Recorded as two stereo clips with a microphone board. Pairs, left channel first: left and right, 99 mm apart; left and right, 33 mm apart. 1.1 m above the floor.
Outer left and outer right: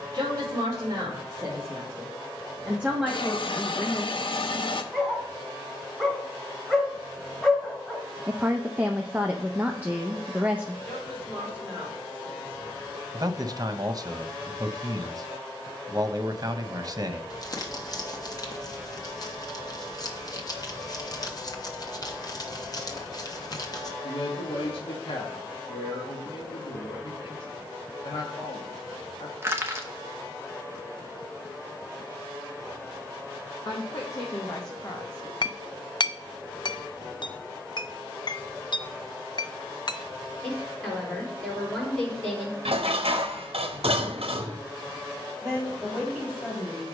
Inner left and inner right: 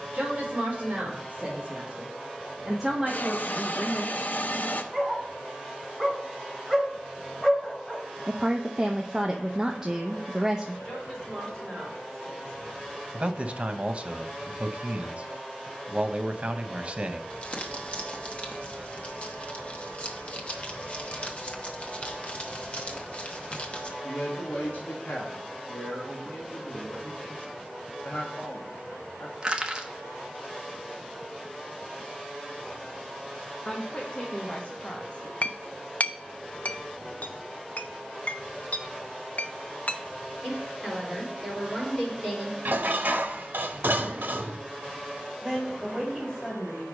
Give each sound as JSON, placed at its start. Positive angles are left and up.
{"t": 0.1, "sound": "a woman speaking", "side_deg": -50, "distance_m": 2.5}
{"t": 3.1, "sound": "a hiss", "side_deg": 60, "distance_m": 0.6}
{"t": 4.9, "sound": "a dog barking", "side_deg": 5, "distance_m": 1.3}
{"t": 8.3, "sound": "a woman speaking", "side_deg": -15, "distance_m": 0.6}
{"t": 10.8, "sound": "a woman speaking", "side_deg": 20, "distance_m": 3.5}
{"t": 13.1, "sound": "a man speaking", "side_deg": -40, "distance_m": 0.7}
{"t": 17.3, "sound": "crumpling", "side_deg": 40, "distance_m": 1.0}
{"t": 24.0, "sound": "a man speaking", "side_deg": 65, "distance_m": 1.7}
{"t": 29.4, "sound": "crushing", "side_deg": -25, "distance_m": 0.9}
{"t": 33.6, "sound": "a woman speaking", "side_deg": 35, "distance_m": 0.9}
{"t": 35.4, "sound": "a clink", "side_deg": 50, "distance_m": 0.5}
{"t": 40.4, "sound": "a woman speaking", "side_deg": 10, "distance_m": 4.0}
{"t": 42.6, "sound": "dishes clattering", "side_deg": -80, "distance_m": 0.8}
{"t": 45.4, "sound": "a woman speaking", "side_deg": -5, "distance_m": 3.0}